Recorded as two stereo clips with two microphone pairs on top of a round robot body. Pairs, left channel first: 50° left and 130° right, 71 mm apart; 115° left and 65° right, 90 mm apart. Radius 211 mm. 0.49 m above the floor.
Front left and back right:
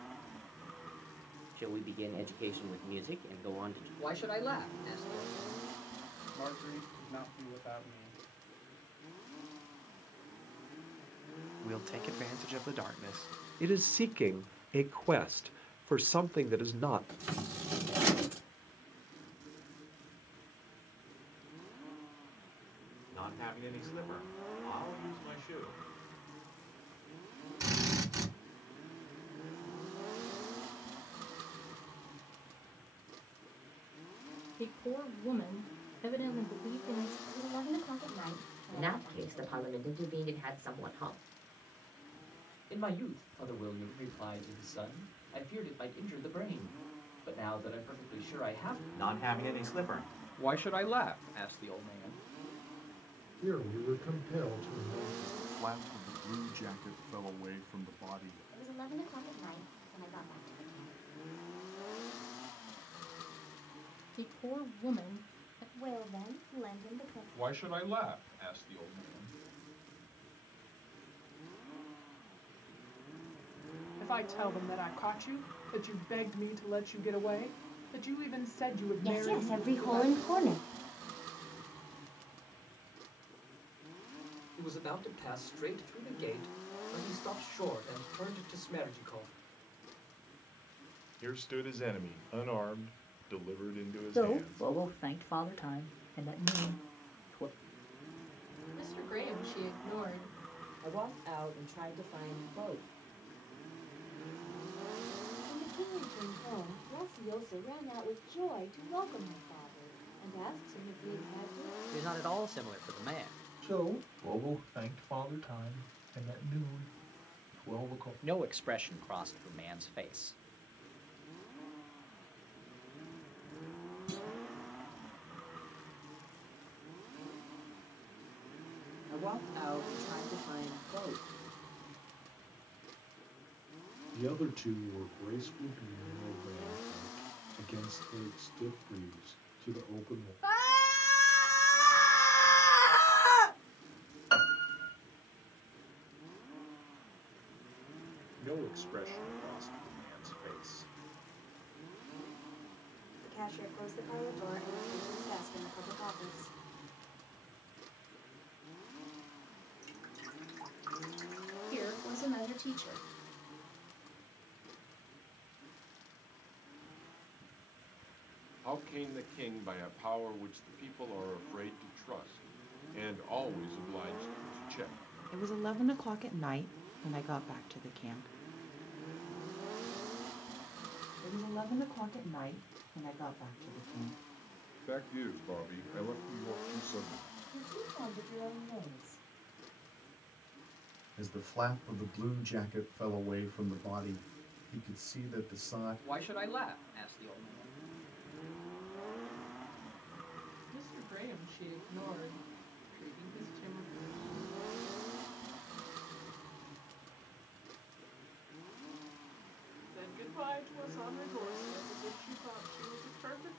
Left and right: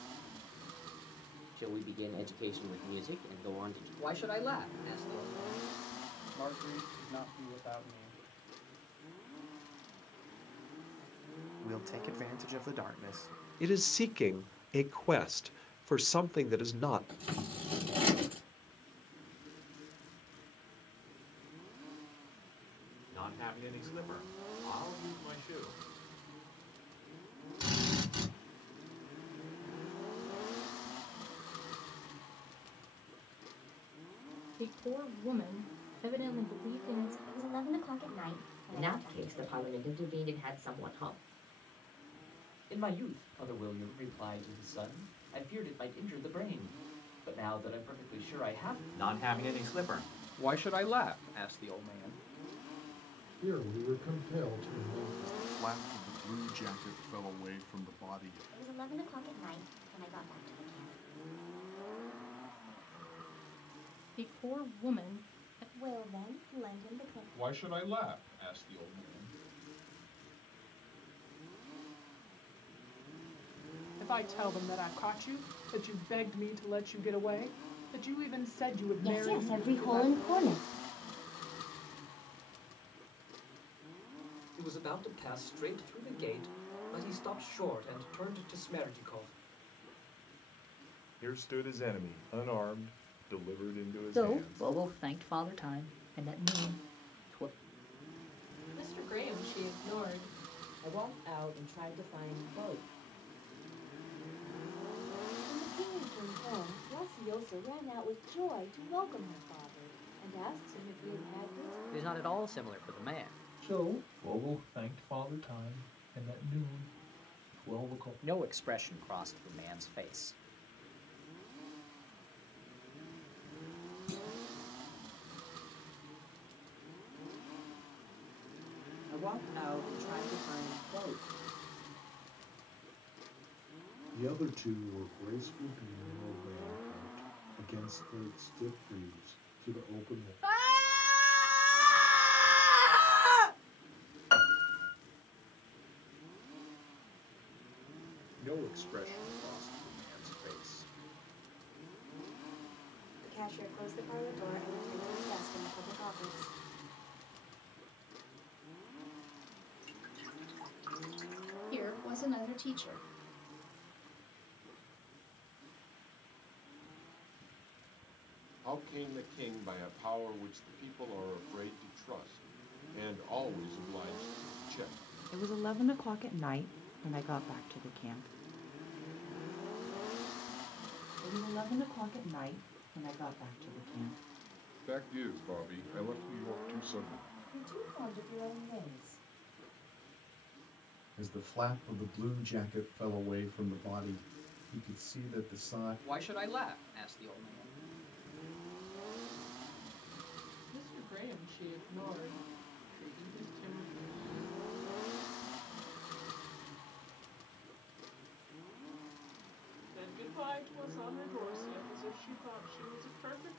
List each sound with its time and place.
1.6 s a man speaking: 100° right, 0.8 m
4.0 s a man speaking: 60° left, 2.5 m
6.3 s a man speaking: 70° left, 2.5 m
11.6 s a man speaking: 80° right, 0.7 m
13.6 s a man speaking: 170° right, 0.7 m
17.1 s scissors: 75° right, 3 m
23.1 s a man speaking: 75° left, 2 m
27.6 s a drill: 100° right, 2.5 m
34.6 s a woman speaking: 5° right, 1.2 m
37.3 s a woman speaking: 55° left, 2.0 m
38.7 s a woman speaking: 70° right, 2.5 m
42.7 s a man speaking: 60° left, 2.5 m
49.0 s a man speaking: 65° left, 1.6 m
50.4 s a man speaking: 90° left, 0.7 m
53.4 s a man speaking: 75° right, 3 m
55.2 s a man speaking: 165° right, 0.9 m
58.5 s a woman speaking: 45° left, 2.0 m
64.2 s a woman speaking: 50° left, 1.0 m
65.7 s a woman speaking: 30° right, 1.3 m
67.3 s a man speaking: 65° right, 2 m
74.0 s a woman speaking: 80° left, 1.0 m
79.0 s a woman speaking: 110° left, 1.2 m
84.6 s a man speaking: 75° left, 2 m
91.2 s a man speaking: 125° left, 0.9 m
94.2 s a man speaking: 20° left, 1.0 m
96.5 s tearing paper: 90° right, 0.9 m
98.8 s a woman speaking: 65° left, 3 m
100.8 s a woman speaking: 75° right, 2 m
105.5 s a woman speaking: 65° left, 2.0 m
111.9 s a man speaking: 165° left, 0.8 m
113.6 s a man speaking: 65° right, 2 m
118.2 s a man speaking: 85° right, 0.8 m
124.1 s a clunk: 120° right, 1.1 m
129.1 s a woman speaking: 115° right, 1.7 m
134.1 s a man speaking: 30° right, 1.3 m
140.4 s a shout: 10° left, 1.2 m
144.3 s a piano: 60° left, 2 m
148.4 s a man speaking: 115° right, 1.8 m
153.2 s a woman speaking: 70° left, 2 m
159.8 s dripping: 90° right, 2.5 m
161.7 s a woman speaking: 95° left, 2.5 m
168.6 s a man speaking: 70° right, 1.2 m
175.3 s a woman speaking: 145° left, 0.7 m
181.2 s a woman speaking: 70° left, 1.5 m
184.9 s a man speaking: 10° left, 0.9 m
187.5 s a woman speaking: 85° left, 2.5 m
191.2 s a man speaking: 85° right, 3 m
196.0 s a man speaking: 30° left, 1.3 m
200.7 s a woman speaking: 110° right, 1.5 m
203.9 s a drawer: 95° right, 1.4 m
209.9 s a woman speaking: 80° right, 1.9 m